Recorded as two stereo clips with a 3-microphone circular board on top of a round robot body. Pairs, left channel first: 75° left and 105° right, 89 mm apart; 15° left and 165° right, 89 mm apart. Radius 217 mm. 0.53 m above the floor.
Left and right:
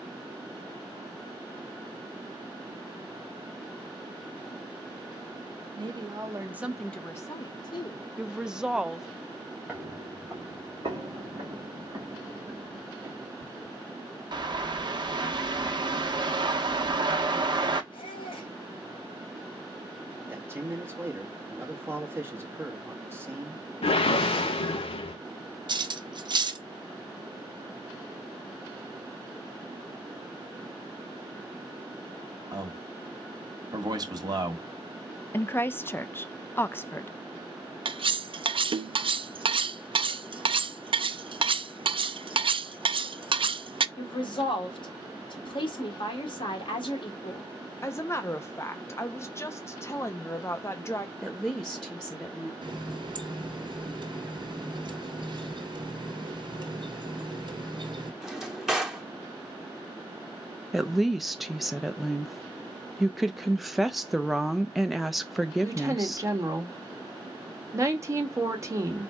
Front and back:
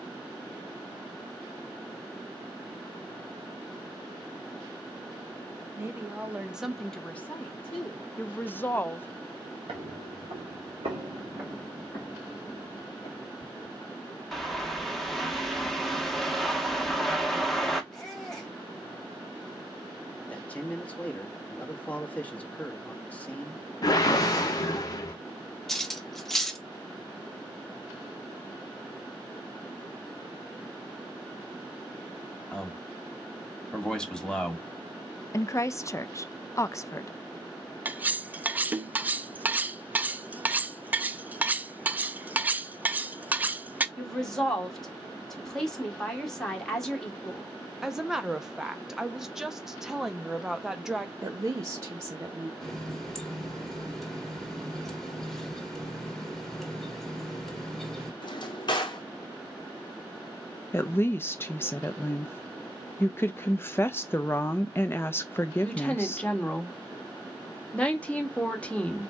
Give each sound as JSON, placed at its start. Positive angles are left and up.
{"t": 5.8, "sound": "a woman speaking", "azimuth_deg": -105, "distance_m": 1.5}
{"t": 8.2, "sound": "a woman speaking", "azimuth_deg": -30, "distance_m": 0.8}
{"t": 9.7, "sound": "footsteps", "azimuth_deg": 175, "distance_m": 0.9}
{"t": 14.3, "sound": "a bird", "azimuth_deg": -70, "distance_m": 1.3}
{"t": 17.9, "sound": "a squeak", "azimuth_deg": 100, "distance_m": 1.7}
{"t": 20.3, "sound": "a man speaking", "azimuth_deg": -50, "distance_m": 1.5}
{"t": 23.8, "sound": "a whoosh", "azimuth_deg": 65, "distance_m": 0.5}
{"t": 25.7, "sound": "cutlery clinking", "azimuth_deg": -70, "distance_m": 0.9}
{"t": 32.5, "sound": "a man speaking", "azimuth_deg": -65, "distance_m": 1.7}
{"t": 35.3, "sound": "a woman speaking", "azimuth_deg": 30, "distance_m": 0.7}
{"t": 37.9, "sound": "cutlery clinking", "azimuth_deg": -95, "distance_m": 0.5}
{"t": 44.0, "sound": "a woman speaking", "azimuth_deg": 100, "distance_m": 2.0}
{"t": 47.8, "sound": "a woman speaking", "azimuth_deg": 115, "distance_m": 0.8}
{"t": 51.2, "sound": "a woman speaking", "azimuth_deg": 155, "distance_m": 1.2}
{"t": 52.6, "sound": "a running tap", "azimuth_deg": -70, "distance_m": 1.4}
{"t": 58.2, "sound": "a drawer", "azimuth_deg": -20, "distance_m": 1.1}
{"t": 60.7, "sound": "a woman speaking", "azimuth_deg": -15, "distance_m": 0.7}
{"t": 65.6, "sound": "a woman speaking", "azimuth_deg": -55, "distance_m": 1.6}